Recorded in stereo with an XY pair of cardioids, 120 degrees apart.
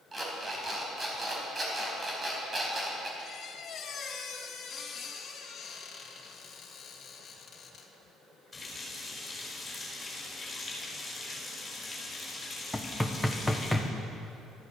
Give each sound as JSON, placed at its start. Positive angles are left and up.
{"t": 0.1, "sound": "an alarm clock", "azimuth_deg": -25, "distance_m": 4.0}
{"t": 3.2, "sound": "a squeak", "azimuth_deg": 50, "distance_m": 2.0}
{"t": 8.5, "sound": "a running tap", "azimuth_deg": 25, "distance_m": 5.0}
{"t": 12.7, "sound": "knocking", "azimuth_deg": 5, "distance_m": 1.2}